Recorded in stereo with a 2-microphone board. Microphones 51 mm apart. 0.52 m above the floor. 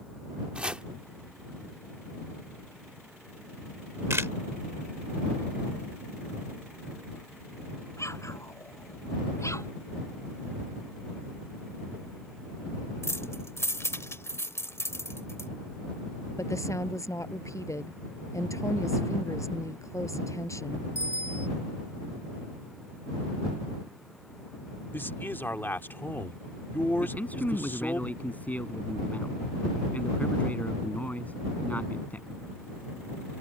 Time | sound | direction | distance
0.6 | chopping | 20° right (ahead or behind) | ?
4.1 | a camera shutter | 60° right (ahead or behind) | ?
8.0 | an explosion | 70° left (ahead or behind) | ?
13.0 | keys jangling | 65° left (ahead or behind) | ?
16.4 | a woman speaking | 80° left | ?
20.9 | a bicycle bell | 30° right (ahead or behind) | ?
24.9 | a man speaking | 45° left (ahead or behind) | ?
27.0 | a man speaking | 30° left (ahead or behind) | ?